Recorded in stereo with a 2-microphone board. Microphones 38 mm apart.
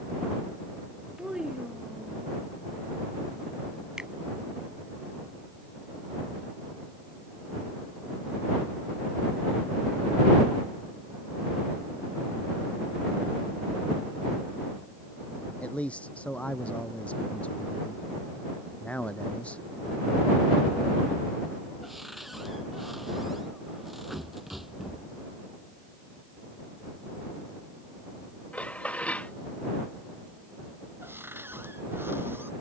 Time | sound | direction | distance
1.2 | a child speaking | 20° right (ahead or behind) | ?
4.0 | a finger snap | 20° right (ahead or behind) | ?
15.6 | a man speaking | 35° left (ahead or behind) | ?
21.8 | a cupboard door | 5° right (ahead or behind) | ?
28.5 | dishes clattering | 35° left (ahead or behind) | ?
31.0 | a cupboard door | 80° right | ?